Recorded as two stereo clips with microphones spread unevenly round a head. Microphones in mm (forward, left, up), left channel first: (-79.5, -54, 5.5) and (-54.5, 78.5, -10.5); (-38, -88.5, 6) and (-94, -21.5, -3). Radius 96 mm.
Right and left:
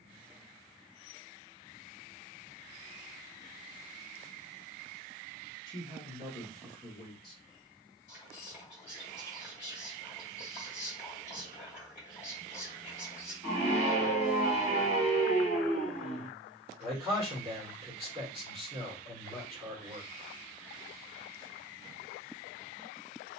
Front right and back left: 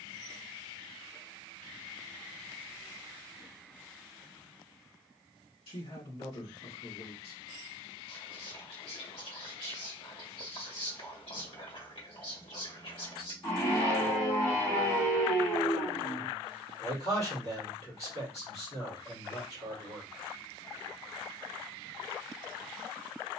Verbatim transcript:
She had another of her weights. I cautioned them to expect some snow and much hard work.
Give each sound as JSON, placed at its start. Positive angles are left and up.
{"t": 5.7, "sound": "a man speaking", "azimuth_deg": -35, "distance_m": 1.5}
{"t": 8.1, "sound": "whispering", "azimuth_deg": -45, "distance_m": 2.0}
{"t": 13.4, "sound": "a scream", "azimuth_deg": -15, "distance_m": 2.0}
{"t": 16.8, "sound": "a man speaking", "azimuth_deg": -20, "distance_m": 2.0}